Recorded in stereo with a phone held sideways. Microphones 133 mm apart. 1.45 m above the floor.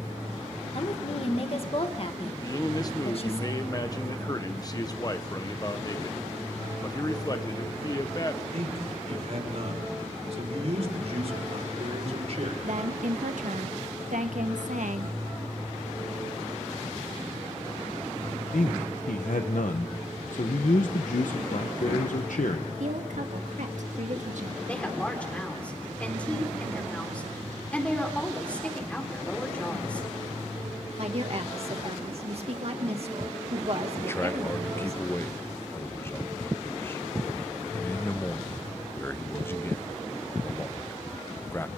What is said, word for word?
I'm with me and make us both happy. You in this movie may imagine it hurt him to see his wife running about naked. But he reflected it would be a bad thing. So if you use the juice to chip. Then, in her turn, Duncan sang. He had none. So he used the juice of blackberries or cherry. The old couple crept through the kitchen. They have large mouths and teeth in their mouths, and they are always sticking out their lower jaws. My dear Alice, said Evans, you speak like Mister who was track hard to keep away from the result. And in the morning, there he was again, alone, grappling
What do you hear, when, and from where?
0.7 s a woman speaking: 50° left (ahead or behind), 1.6 m
2.4 s a man speaking: 30° left (ahead or behind), 1.1 m
8.5 s a man speaking: 55° right (ahead or behind), 4.5 m
12.6 s a woman speaking: 70° right (ahead or behind), 1.4 m
18.5 s a man speaking: 75° left (ahead or behind), 0.9 m
22.8 s a woman speaking: 70° right (ahead or behind), 1.7 m
24.7 s a woman speaking: 10° left (ahead or behind), 4 m
31.0 s a woman speaking: 50° right (ahead or behind), 2.0 m
34.0 s a man speaking: 15° left (ahead or behind), 0.5 m